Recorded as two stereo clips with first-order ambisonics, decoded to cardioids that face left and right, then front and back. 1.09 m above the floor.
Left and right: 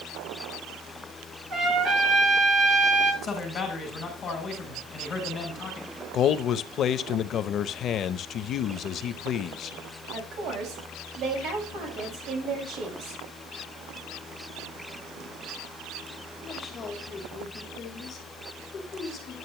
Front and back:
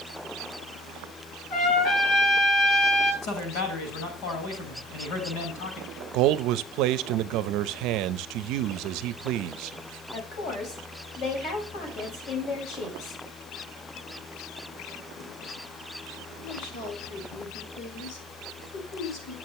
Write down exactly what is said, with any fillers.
Southern boundaries were not far away from him, and he heard the men talking. Gold was placed in the governor's hands to use as he pleased. Of course, they have pockets in their shoes. Much more, please.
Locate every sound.
1.5 s a trumpet: 35° right, 8.5 m
3.2 s a man speaking: 25° left, 6 m
6.1 s a man speaking: 145° left, 0.7 m
10.1 s a woman speaking: 40° right, 5.5 m
16.4 s a woman speaking: 30° left, 6 m